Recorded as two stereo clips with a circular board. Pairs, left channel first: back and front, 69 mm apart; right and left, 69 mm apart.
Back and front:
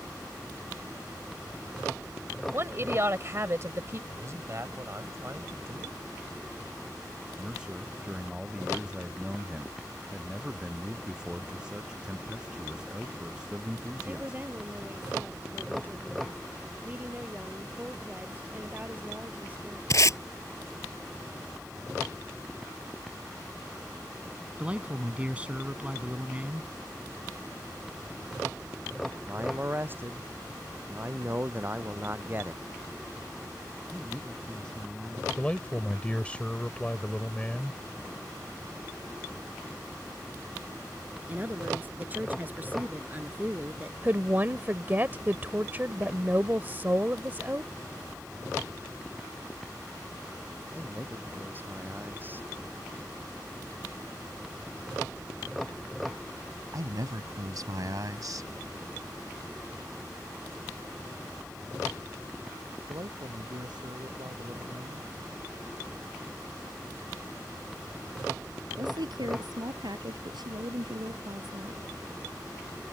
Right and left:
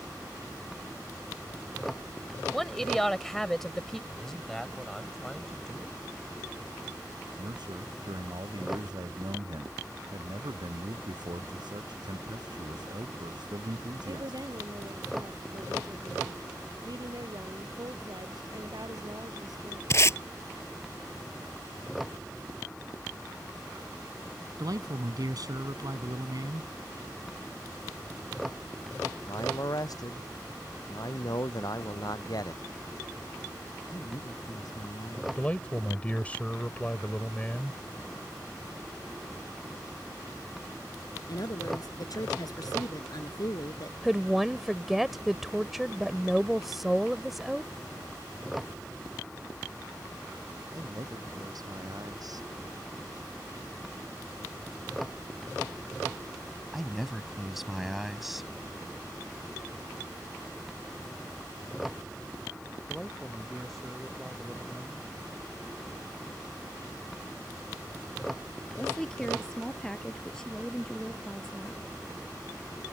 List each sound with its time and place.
2.5 s a woman speaking: 10° right
4.1 s a man speaking: 10° right
7.4 s a man speaking: 80° left
14.1 s a woman speaking: 65° left
19.9 s tape being pulled: 140° right
24.6 s a man speaking: 70° left
29.1 s a man speaking: 60° right
33.9 s a man speaking: 100° right
35.4 s a man speaking: 130° right
41.3 s a woman speaking: 65° right
44.0 s a woman speaking: 5° left
50.7 s a man speaking: 60° left
56.7 s a man speaking: straight ahead
62.9 s a man speaking: 5° right
68.8 s a woman speaking: 10° right